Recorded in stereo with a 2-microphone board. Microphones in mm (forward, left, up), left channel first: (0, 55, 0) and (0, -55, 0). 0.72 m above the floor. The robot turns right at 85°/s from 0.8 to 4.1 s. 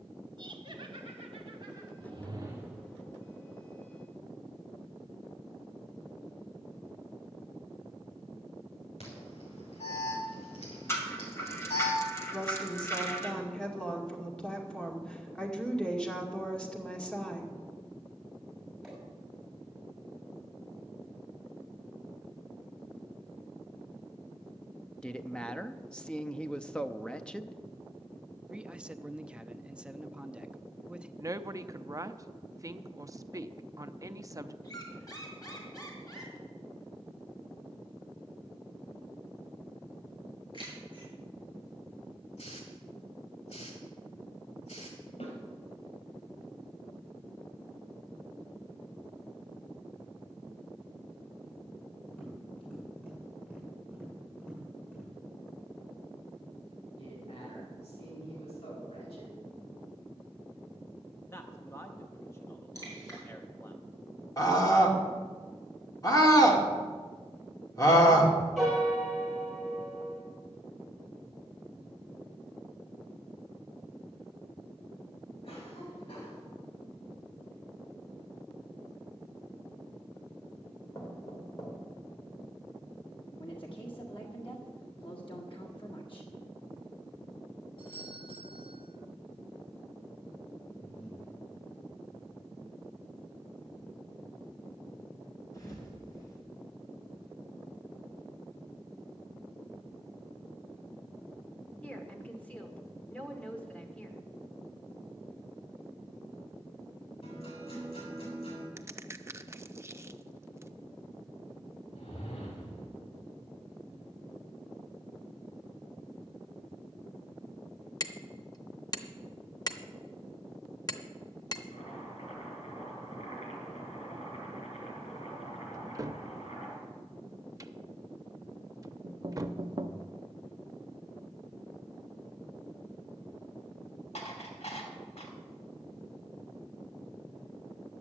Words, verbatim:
Thrusting the soft thumb headlong from the platform, I drew Deja Thoris to my side. Did it matter, seeing he was so wretched? Three I said were in the cabin, and seven upon deck. With nobody could write, think, or speak on any subject. Ah! Ah! Ah! When it's a case of life and death, blows don't count for much. No one knows that I'm here.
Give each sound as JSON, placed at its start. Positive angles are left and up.
{"t": 0.4, "sound": "laughter", "azimuth_deg": -125, "distance_m": 2.0}
{"t": 2.0, "sound": "a whoosh", "azimuth_deg": -70, "distance_m": 1.9}
{"t": 9.0, "sound": "an alarm", "side_deg": 75, "distance_m": 6.0}
{"t": 10.9, "sound": "a rattle", "side_deg": 25, "distance_m": 2.0}
{"t": 12.3, "sound": "a woman speaking", "side_deg": 10, "distance_m": 2.0}
{"t": 18.8, "sound": "a pop", "side_deg": 5, "distance_m": 6.0}
{"t": 25.0, "sound": "a woman speaking", "side_deg": 10, "distance_m": 0.6}
{"t": 28.5, "sound": "a man speaking", "side_deg": -10, "distance_m": 0.6}
{"t": 31.2, "sound": "a woman speaking", "side_deg": -30, "distance_m": 0.5}
{"t": 34.6, "sound": "a squeak", "side_deg": 35, "distance_m": 3.5}
{"t": 40.5, "sound": "keys jangling", "side_deg": 50, "distance_m": 7.0}
{"t": 42.4, "sound": "a hiss", "side_deg": 85, "distance_m": 3.0}
{"t": 45.2, "sound": "a snare drum", "side_deg": 70, "distance_m": 3.5}
{"t": 52.1, "sound": "tapping", "side_deg": 10, "distance_m": 7.0}
{"t": 57.0, "sound": "a woman speaking", "side_deg": 65, "distance_m": 5.0}
{"t": 61.3, "sound": "a man speaking", "side_deg": 25, "distance_m": 0.8}
{"t": 62.8, "sound": "dripping", "side_deg": 30, "distance_m": 5.0}
{"t": 64.4, "sound": "a scream", "side_deg": 35, "distance_m": 2.0}
{"t": 68.6, "sound": "a piano", "side_deg": 5, "distance_m": 4.0}
{"t": 75.4, "sound": "a cough", "side_deg": 65, "distance_m": 4.0}
{"t": 81.0, "sound": "knocking", "side_deg": 35, "distance_m": 2.5}
{"t": 83.4, "sound": "a woman speaking", "side_deg": 55, "distance_m": 1.7}
{"t": 87.8, "sound": "a doorbell", "side_deg": 60, "distance_m": 7.0}
{"t": 90.8, "sound": "breathing", "side_deg": 85, "distance_m": 5.0}
{"t": 95.5, "sound": "a thud", "side_deg": 35, "distance_m": 4.0}
{"t": 101.8, "sound": "a woman speaking", "side_deg": 15, "distance_m": 1.6}
{"t": 107.2, "sound": "a guitar", "side_deg": 65, "distance_m": 7.0}
{"t": 108.8, "sound": "a crack", "side_deg": -25, "distance_m": 0.5}
{"t": 112.0, "sound": "a whoosh", "side_deg": 80, "distance_m": 3.0}
{"t": 118.0, "sound": "hammering", "side_deg": 35, "distance_m": 0.8}
{"t": 121.7, "sound": "chopping", "side_deg": 85, "distance_m": 5.5}
{"t": 125.7, "sound": "a cupboard door", "side_deg": -35, "distance_m": 0.6}
{"t": 129.0, "sound": "knocking", "side_deg": -50, "distance_m": 0.7}
{"t": 134.2, "sound": "dishes clattering", "side_deg": 80, "distance_m": 2.5}